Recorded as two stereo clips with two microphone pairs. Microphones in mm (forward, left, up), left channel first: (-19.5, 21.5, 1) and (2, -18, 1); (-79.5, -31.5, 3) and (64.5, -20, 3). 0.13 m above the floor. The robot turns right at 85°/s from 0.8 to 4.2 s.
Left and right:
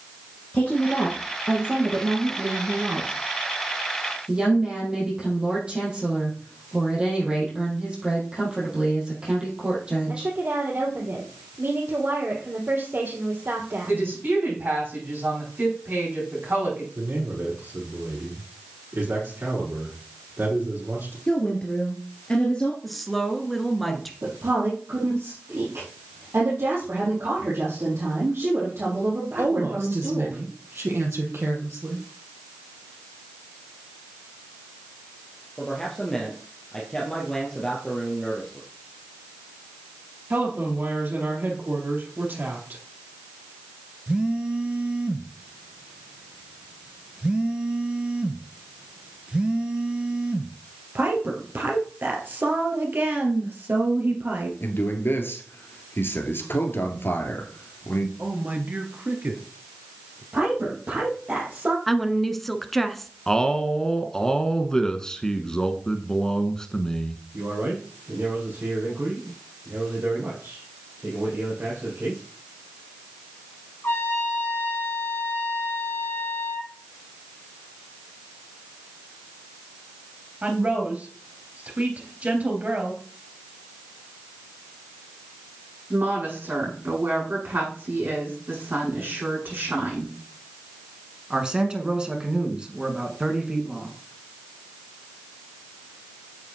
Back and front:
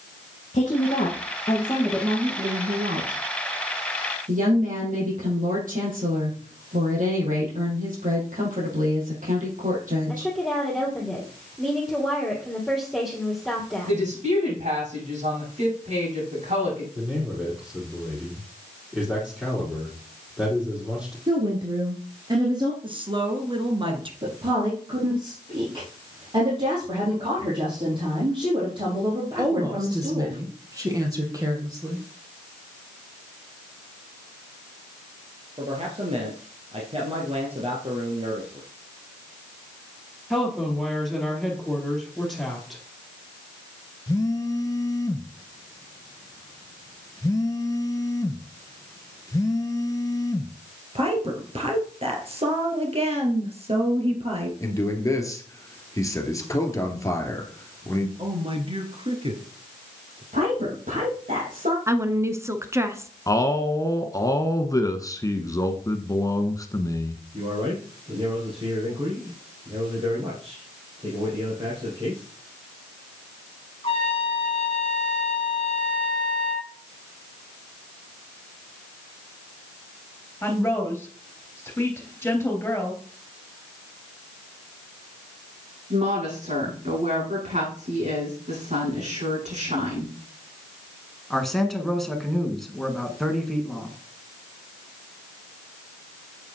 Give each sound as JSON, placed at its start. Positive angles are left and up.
{"t": 0.5, "sound": "a woman speaking", "azimuth_deg": 160, "distance_m": 3.0}
{"t": 4.3, "sound": "a woman speaking", "azimuth_deg": 5, "distance_m": 5.0}
{"t": 10.1, "sound": "a woman speaking", "azimuth_deg": -90, "distance_m": 4.0}
{"t": 13.9, "sound": "a woman speaking", "azimuth_deg": -25, "distance_m": 7.0}
{"t": 16.9, "sound": "a man speaking", "azimuth_deg": -80, "distance_m": 4.0}
{"t": 21.3, "sound": "a woman speaking", "azimuth_deg": 55, "distance_m": 2.0}
{"t": 22.8, "sound": "a woman speaking", "azimuth_deg": 30, "distance_m": 2.0}
{"t": 24.2, "sound": "a woman speaking", "azimuth_deg": -45, "distance_m": 4.5}
{"t": 29.4, "sound": "a woman speaking", "azimuth_deg": -60, "distance_m": 3.5}
{"t": 35.6, "sound": "a man speaking", "azimuth_deg": 45, "distance_m": 2.5}
{"t": 40.3, "sound": "a woman speaking", "azimuth_deg": -85, "distance_m": 3.0}
{"t": 44.1, "sound": "a phone buzzing", "azimuth_deg": -120, "distance_m": 0.8}
{"t": 51.0, "sound": "a woman speaking", "azimuth_deg": -30, "distance_m": 3.0}
{"t": 54.6, "sound": "a man speaking", "azimuth_deg": 120, "distance_m": 2.5}
{"t": 58.2, "sound": "a man speaking", "azimuth_deg": -25, "distance_m": 2.0}
{"t": 60.3, "sound": "a woman speaking", "azimuth_deg": -5, "distance_m": 6.0}
{"t": 61.9, "sound": "a woman speaking", "azimuth_deg": 40, "distance_m": 1.1}
{"t": 63.3, "sound": "a man speaking", "azimuth_deg": 170, "distance_m": 1.1}
{"t": 67.3, "sound": "a man speaking", "azimuth_deg": -40, "distance_m": 4.5}
{"t": 73.8, "sound": "a trumpet", "azimuth_deg": 140, "distance_m": 2.5}
{"t": 80.4, "sound": "a woman speaking", "azimuth_deg": -105, "distance_m": 3.0}
{"t": 85.9, "sound": "a woman speaking", "azimuth_deg": -25, "distance_m": 7.0}
{"t": 91.3, "sound": "a man speaking", "azimuth_deg": -90, "distance_m": 1.8}